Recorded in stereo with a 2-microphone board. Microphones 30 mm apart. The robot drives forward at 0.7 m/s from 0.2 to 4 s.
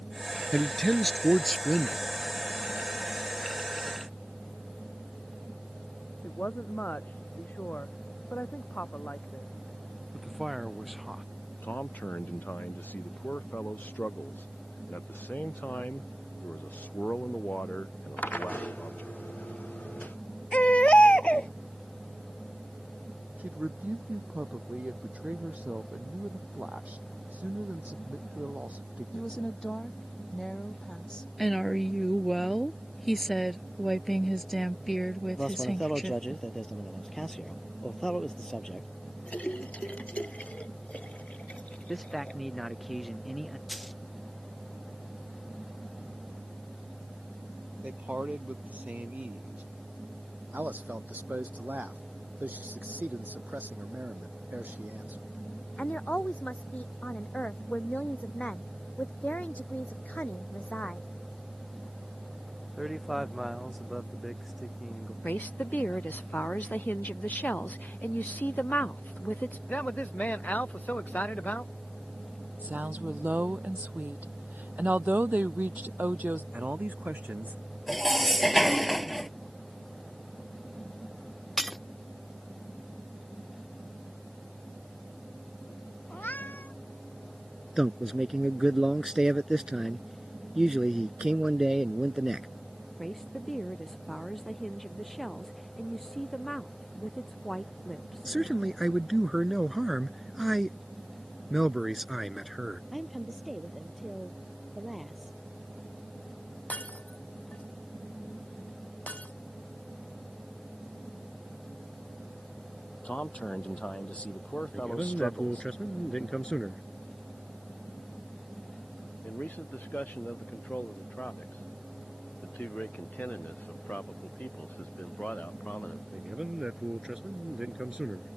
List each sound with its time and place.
0.5 s a man speaking: 10° left (ahead or behind); by 2.0 s 5° left (ahead or behind)
6.2 s a woman speaking: 75° left (ahead or behind)
10.1 s a man speaking: 5° right (ahead or behind)
11.6 s a man speaking: 85° left
18.2 s a drill: 70° left (ahead or behind)
20.5 s a baby crying: 50° left (ahead or behind)
23.4 s a woman speaking: 50° right (ahead or behind)
29.1 s a woman speaking: 25° left (ahead or behind)
31.4 s a woman speaking: 10° left (ahead or behind)
35.4 s a man speaking: 25° left (ahead or behind)
39.3 s a splash: 50° left (ahead or behind)
41.9 s a man speaking: 5° left (ahead or behind)
43.7 s a dropped coin: centre (ahead or behind)
47.8 s a man speaking: 55° right (ahead or behind)
50.5 s a man speaking: 75° right (ahead or behind)
55.8 s a woman speaking: 55° left (ahead or behind)
62.8 s a man speaking: 10° left (ahead or behind)
65.2 s a woman speaking: 70° left (ahead or behind)
69.7 s a man speaking: 55° left (ahead or behind)
72.6 s a woman speaking: 70° right (ahead or behind)
76.5 s a man speaking: 75° right (ahead or behind)
77.9 s dishes clattering: 5° left (ahead or behind)
81.6 s breaking glass: 10° left (ahead or behind)
86.1 s a cat meowing: 80° left
87.8 s a man speaking: 25° right (ahead or behind)
93.0 s a woman speaking: 20° left (ahead or behind)
98.3 s a man speaking: 10° right (ahead or behind)
102.9 s a woman speaking: 10° right (ahead or behind)
106.7 s breaking glass: 55° left (ahead or behind)
113.0 s a man speaking: 45° left (ahead or behind)
114.7 s a man speaking: 35° left (ahead or behind)
119.2 s a man speaking: 75° left (ahead or behind)
126.1 s a man speaking: 35° right (ahead or behind)